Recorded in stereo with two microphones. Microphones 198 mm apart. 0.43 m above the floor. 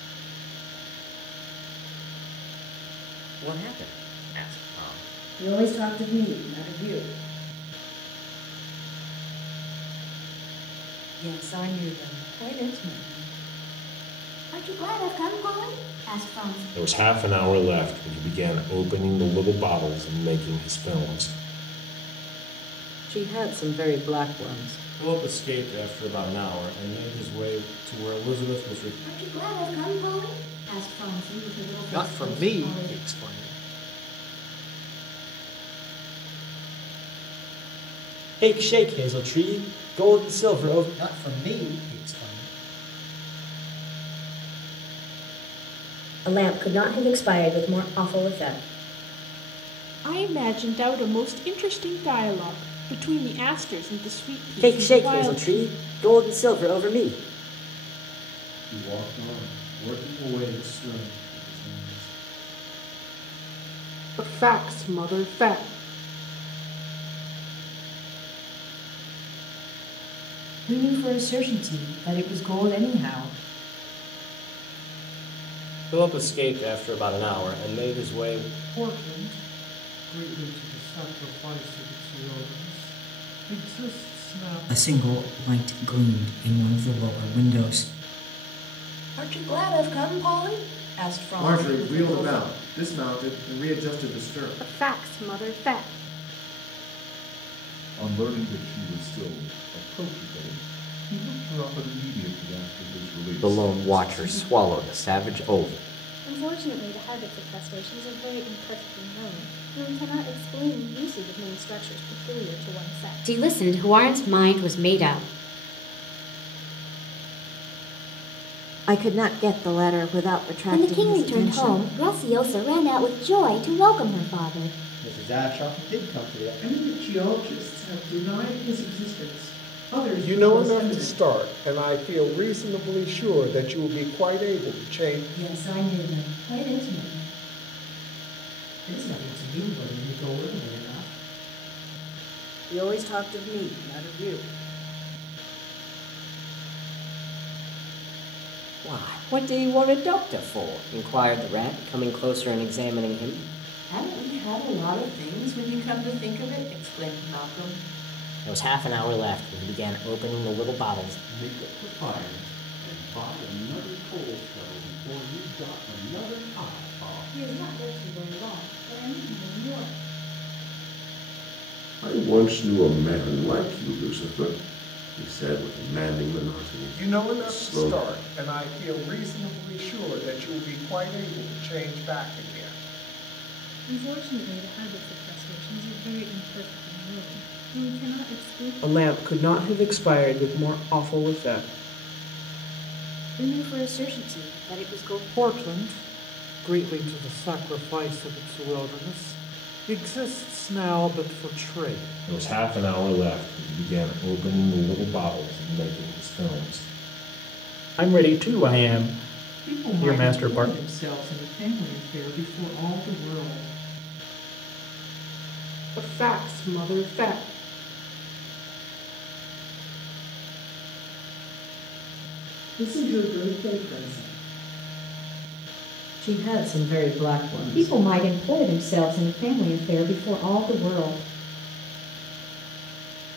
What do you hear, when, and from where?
3.4 s a man speaking: 55° right (ahead or behind), 1.6 m
5.4 s a woman speaking: 75° left (ahead or behind), 6 m
11.2 s a woman speaking: 45° left (ahead or behind), 1.8 m
14.5 s a woman speaking: 10° left (ahead or behind), 3.5 m
16.8 s a man speaking: 35° right (ahead or behind), 1.6 m
23.1 s a woman speaking: 10° right (ahead or behind), 1.2 m
25.0 s a man speaking: 40° left (ahead or behind), 2.5 m
29.1 s a woman speaking: 55° left (ahead or behind), 4.5 m
31.9 s a man speaking: 5° right (ahead or behind), 0.8 m
38.4 s a man speaking: 30° right (ahead or behind), 1.2 m
41.0 s a man speaking: 65° right (ahead or behind), 2.0 m
46.2 s a woman speaking: 40° left (ahead or behind), 1.8 m
50.0 s a woman speaking: 30° right (ahead or behind), 1.0 m
54.6 s a man speaking: 15° left (ahead or behind), 1.1 m
58.7 s a man speaking: 75° left (ahead or behind), 7 m
64.2 s a woman speaking: 20° right (ahead or behind), 1.0 m
70.7 s a woman speaking: 10° right (ahead or behind), 3 m
75.9 s a man speaking: 30° left (ahead or behind), 1.4 m
78.7 s a man speaking: 30° left (ahead or behind), 3.5 m
84.7 s a man speaking: 60° right (ahead or behind), 1.8 m
89.2 s a woman speaking: 55° left (ahead or behind), 1.9 m
91.4 s a man speaking: 80° left, 4 m
94.6 s a woman speaking: 10° left (ahead or behind), 0.9 m
98.0 s a man speaking: centre (ahead or behind), 2 m
103.4 s a man speaking: 15° left (ahead or behind), 0.9 m
106.3 s a woman speaking: 25° left (ahead or behind), 1.2 m
113.2 s a woman speaking: 45° left (ahead or behind), 1.0 m
118.9 s a woman speaking: 15° right (ahead or behind), 0.7 m
120.7 s a woman speaking: 25° left (ahead or behind), 1.1 m
125.0 s a man speaking: 45° left (ahead or behind), 3.5 m
126.6 s a woman speaking: 80° left, 6 m
130.2 s a woman speaking: 35° right (ahead or behind), 1.1 m
135.3 s a woman speaking: 65° left (ahead or behind), 7 m
138.9 s a man speaking: 65° left (ahead or behind), 6 m
142.7 s a woman speaking: 15° left (ahead or behind), 1.2 m
148.8 s a man speaking: 30° right (ahead or behind), 1.1 m
153.9 s a woman speaking: 65° left (ahead or behind), 3.5 m
158.4 s a man speaking: 30° left (ahead or behind), 0.9 m
161.3 s a man speaking: 45° left (ahead or behind), 3.5 m
167.3 s a woman speaking: 40° left (ahead or behind), 3.5 m
172.0 s a man speaking: 55° left (ahead or behind), 4 m
176.9 s a woman speaking: centre (ahead or behind), 3 m
183.9 s a woman speaking: 60° right (ahead or behind), 1.7 m
188.8 s a woman speaking: 50° left (ahead or behind), 1.1 m
193.4 s a woman speaking: 5° left (ahead or behind), 0.9 m
195.3 s a man speaking: 10° right (ahead or behind), 1.0 m
202.3 s a man speaking: 10° left (ahead or behind), 2 m
208.0 s a man speaking: 20° left (ahead or behind), 1.4 m
209.7 s a woman speaking: 50° left (ahead or behind), 3 m
216.0 s a woman speaking: 40° left (ahead or behind), 1.4 m
222.8 s a woman speaking: 75° left (ahead or behind), 5.5 m
226.2 s a woman speaking: 60° left (ahead or behind), 2.5 m
227.7 s a woman speaking: 40° left (ahead or behind), 1.7 m